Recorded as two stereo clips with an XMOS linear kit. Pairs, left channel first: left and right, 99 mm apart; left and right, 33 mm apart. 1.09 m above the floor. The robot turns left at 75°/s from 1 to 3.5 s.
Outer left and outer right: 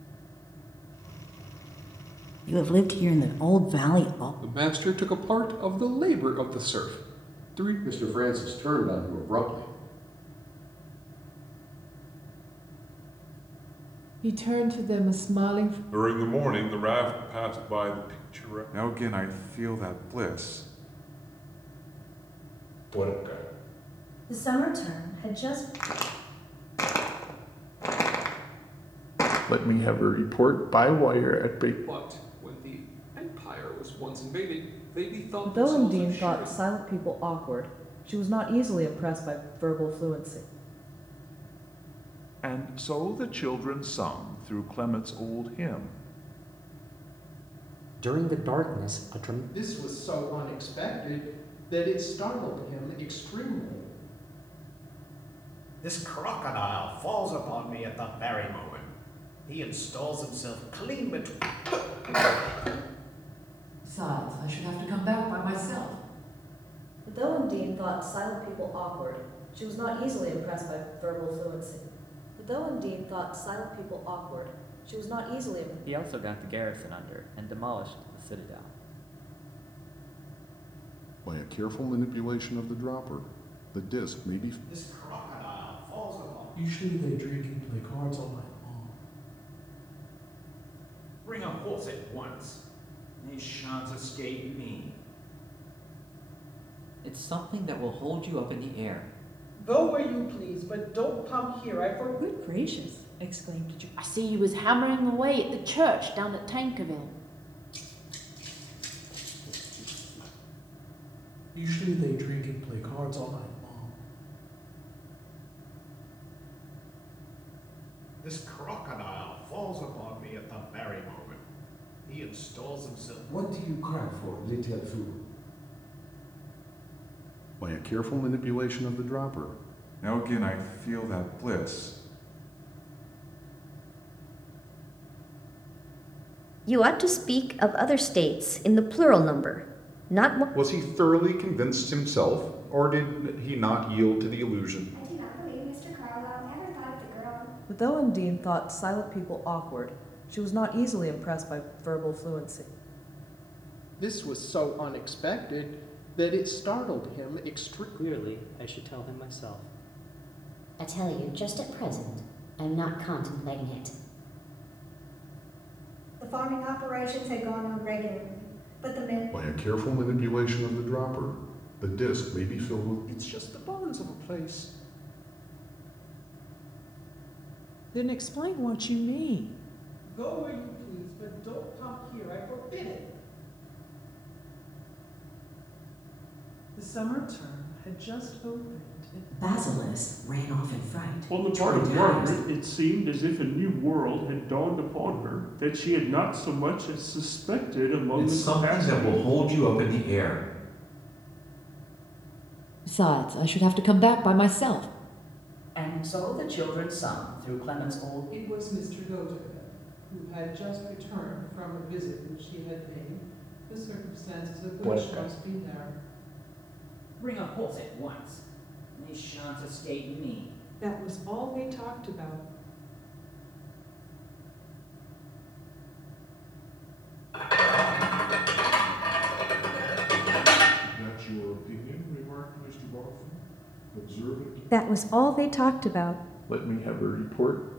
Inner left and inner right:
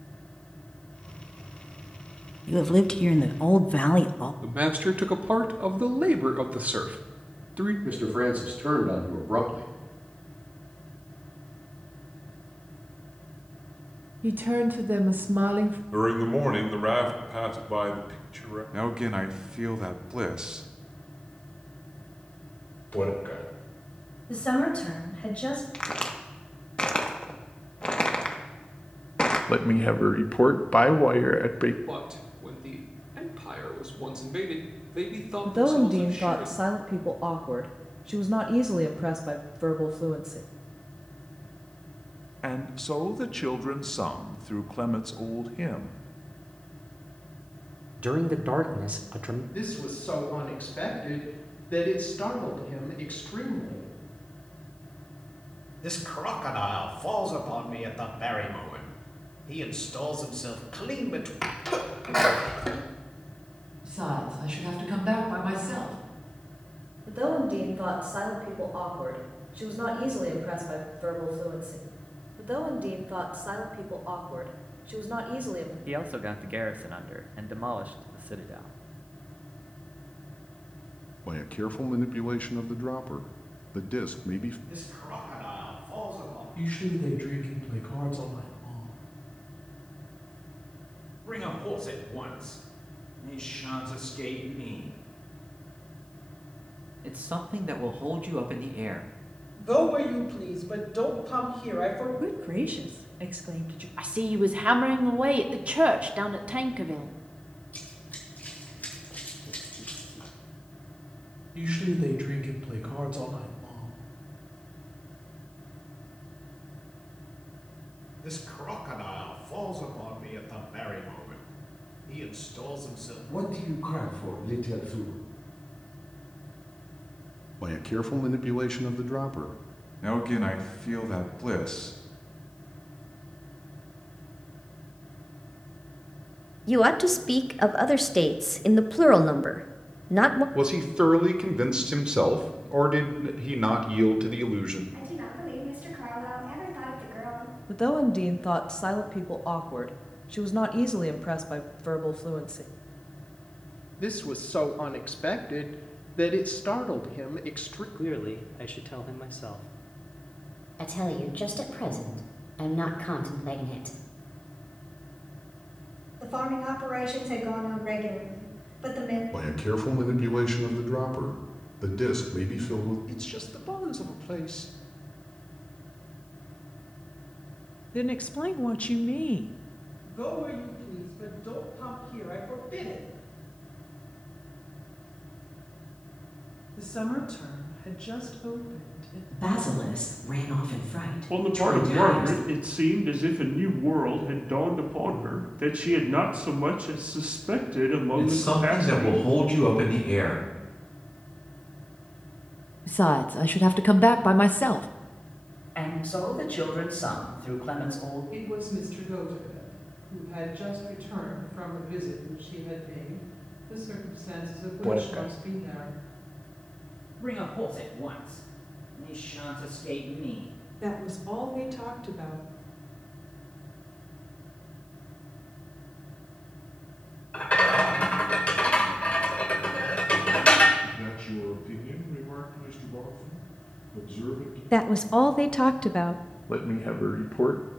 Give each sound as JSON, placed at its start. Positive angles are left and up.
{"t": 2.5, "sound": "a man speaking", "azimuth_deg": 180, "distance_m": 0.6}
{"t": 4.4, "sound": "a man speaking", "side_deg": -55, "distance_m": 0.8}
{"t": 7.8, "sound": "a man speaking", "side_deg": -55, "distance_m": 1.8}
{"t": 14.2, "sound": "a woman speaking", "side_deg": -85, "distance_m": 0.8}
{"t": 15.9, "sound": "a man speaking", "side_deg": -5, "distance_m": 1.3}
{"t": 18.7, "sound": "a man speaking", "side_deg": -25, "distance_m": 0.7}
{"t": 22.9, "sound": "a man speaking", "side_deg": 75, "distance_m": 3.0}
{"t": 24.3, "sound": "a woman speaking", "side_deg": 45, "distance_m": 4.5}
{"t": 25.7, "sound": "a crack", "side_deg": 35, "distance_m": 0.9}
{"t": 29.5, "sound": "a man speaking", "side_deg": 45, "distance_m": 0.6}
{"t": 31.9, "sound": "a man speaking", "side_deg": -30, "distance_m": 1.3}
{"t": 35.5, "sound": "a woman speaking", "side_deg": -20, "distance_m": 0.6}
{"t": 42.4, "sound": "a man speaking", "side_deg": 10, "distance_m": 0.7}
{"t": 48.0, "sound": "a man speaking", "side_deg": -50, "distance_m": 1.0}
{"t": 49.5, "sound": "a woman speaking", "side_deg": 65, "distance_m": 3.0}
{"t": 55.8, "sound": "a man speaking", "side_deg": 25, "distance_m": 2.0}
{"t": 61.4, "sound": "a sneeze", "side_deg": 10, "distance_m": 2.0}
{"t": 63.8, "sound": "a woman speaking", "side_deg": -35, "distance_m": 4.5}
{"t": 67.1, "sound": "a woman speaking", "side_deg": -70, "distance_m": 2.0}
{"t": 72.4, "sound": "a woman speaking", "side_deg": -70, "distance_m": 1.7}
{"t": 75.9, "sound": "a man speaking", "side_deg": -55, "distance_m": 0.7}
{"t": 81.2, "sound": "a man speaking", "side_deg": 50, "distance_m": 0.6}
{"t": 84.7, "sound": "a man speaking", "side_deg": -75, "distance_m": 5.0}
{"t": 86.5, "sound": "a woman speaking", "side_deg": 70, "distance_m": 3.5}
{"t": 91.2, "sound": "a man speaking", "side_deg": 30, "distance_m": 2.5}
{"t": 97.0, "sound": "a man speaking", "side_deg": -60, "distance_m": 0.9}
{"t": 99.6, "sound": "a woman speaking", "side_deg": 15, "distance_m": 2.5}
{"t": 102.2, "sound": "a woman speaking", "side_deg": -70, "distance_m": 1.1}
{"t": 104.0, "sound": "a woman speaking", "side_deg": -45, "distance_m": 0.8}
{"t": 107.7, "sound": "running footsteps", "side_deg": 65, "distance_m": 2.5}
{"t": 111.5, "sound": "a woman speaking", "side_deg": -45, "distance_m": 2.0}
{"t": 118.2, "sound": "a man speaking", "side_deg": 10, "distance_m": 2.5}
{"t": 123.3, "sound": "a man speaking", "side_deg": 60, "distance_m": 5.0}
{"t": 127.6, "sound": "a man speaking", "side_deg": 20, "distance_m": 0.7}
{"t": 130.0, "sound": "a man speaking", "side_deg": 25, "distance_m": 1.1}
{"t": 136.7, "sound": "a woman speaking", "side_deg": 5, "distance_m": 0.6}
{"t": 140.6, "sound": "a man speaking", "side_deg": -30, "distance_m": 0.9}
{"t": 144.9, "sound": "a woman speaking", "side_deg": -80, "distance_m": 5.0}
{"t": 147.7, "sound": "a woman speaking", "side_deg": 30, "distance_m": 0.8}
{"t": 154.0, "sound": "a woman speaking", "side_deg": 55, "distance_m": 0.9}
{"t": 157.9, "sound": "a man speaking", "side_deg": 55, "distance_m": 0.9}
{"t": 160.8, "sound": "a woman speaking", "side_deg": 60, "distance_m": 1.7}
{"t": 166.2, "sound": "a woman speaking", "side_deg": -25, "distance_m": 3.5}
{"t": 169.3, "sound": "a man speaking", "side_deg": 15, "distance_m": 1.7}
{"t": 173.1, "sound": "a man speaking", "side_deg": 25, "distance_m": 1.2}
{"t": 177.9, "sound": "a woman speaking", "side_deg": 45, "distance_m": 0.5}
{"t": 180.1, "sound": "a woman speaking", "side_deg": 85, "distance_m": 5.5}
{"t": 186.8, "sound": "a woman speaking", "side_deg": 30, "distance_m": 1.4}
{"t": 189.3, "sound": "a woman speaking", "side_deg": 45, "distance_m": 4.5}
{"t": 191.3, "sound": "a man speaking", "side_deg": -50, "distance_m": 1.4}
{"t": 198.2, "sound": "a man speaking", "side_deg": 40, "distance_m": 4.0}
{"t": 202.9, "sound": "a woman speaking", "side_deg": 75, "distance_m": 0.7}
{"t": 205.8, "sound": "a man speaking", "side_deg": 60, "distance_m": 3.0}
{"t": 208.3, "sound": "a woman speaking", "side_deg": -80, "distance_m": 4.0}
{"t": 214.8, "sound": "a man speaking", "side_deg": -50, "distance_m": 0.7}
{"t": 217.2, "sound": "a man speaking", "side_deg": 50, "distance_m": 4.5}
{"t": 220.8, "sound": "a woman speaking", "side_deg": -10, "distance_m": 2.5}
{"t": 227.3, "sound": "a rattle", "side_deg": 50, "distance_m": 1.4}
{"t": 230.8, "sound": "a man speaking", "side_deg": 50, "distance_m": 5.0}
{"t": 234.7, "sound": "a woman speaking", "side_deg": 25, "distance_m": 0.6}
{"t": 236.5, "sound": "a man speaking", "side_deg": 85, "distance_m": 0.6}